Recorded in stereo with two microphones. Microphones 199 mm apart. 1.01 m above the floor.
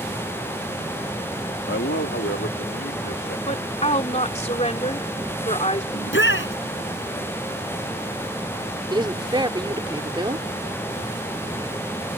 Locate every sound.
1.7 s a man speaking: 80° left
3.5 s a woman speaking: 35° left (ahead or behind)
5.9 s a shout: 75° left (ahead or behind)
8.9 s a woman speaking: 25° right (ahead or behind)